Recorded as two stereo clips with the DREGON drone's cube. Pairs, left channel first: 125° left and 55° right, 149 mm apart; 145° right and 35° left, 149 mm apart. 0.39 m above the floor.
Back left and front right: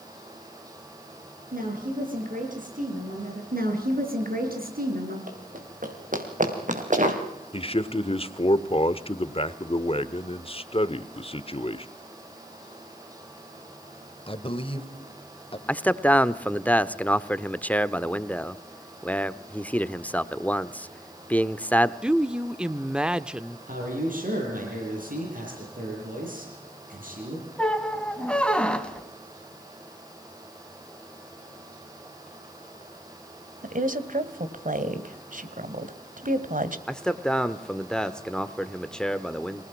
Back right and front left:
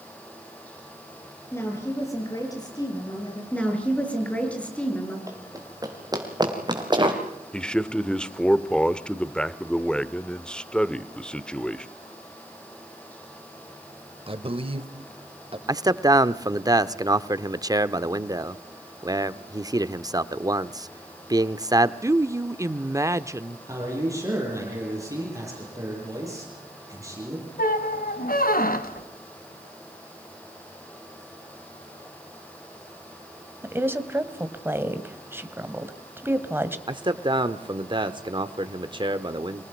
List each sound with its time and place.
1.5 s a woman speaking: 70° right, 9.5 m; by 3.4 s 90° right, 9 m
3.5 s a woman speaking: 65° right, 7.5 m
5.3 s running footsteps: 35° right, 5.5 m; by 7.2 s 25° right, 5 m
7.5 s a man speaking: 135° left, 1.1 m
14.3 s a man speaking: 80° left, 1.5 m
15.7 s a man speaking: 55° left, 0.8 m
22.0 s a woman speaking: 15° left, 0.8 m
23.7 s a man speaking: 35° right, 9.5 m
27.6 s a squeak: 155° right, 1.9 m
33.6 s a woman speaking: 40° right, 2.0 m
36.9 s a man speaking: 45° left, 1.0 m